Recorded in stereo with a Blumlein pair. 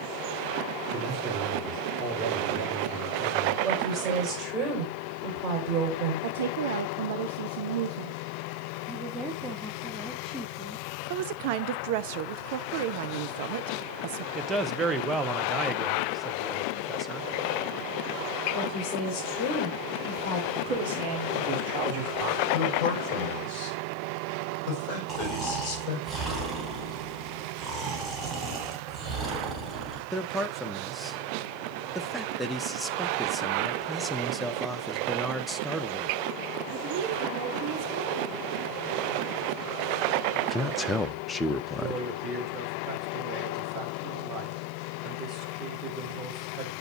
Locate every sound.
0.9 s a man speaking: 30° right, 4 m
3.6 s a woman speaking: 20° right, 4.5 m
6.2 s a woman speaking: 60° right, 0.6 m
8.9 s a woman speaking: 10° right, 1.4 m
11.1 s a woman speaking: 50° right, 0.6 m
14.3 s a man speaking: 20° right, 0.8 m
18.5 s a woman speaking: 30° left, 4.5 m
20.6 s a man speaking: 40° right, 3 m
22.5 s a man speaking: 30° left, 5.5 m
25.1 s snoring: 5° right, 2.5 m
30.1 s a man speaking: 5° right, 0.8 m
36.7 s a woman speaking: 50° right, 2.0 m
40.4 s a man speaking: 10° left, 0.7 m
41.8 s a man speaking: 20° right, 2.5 m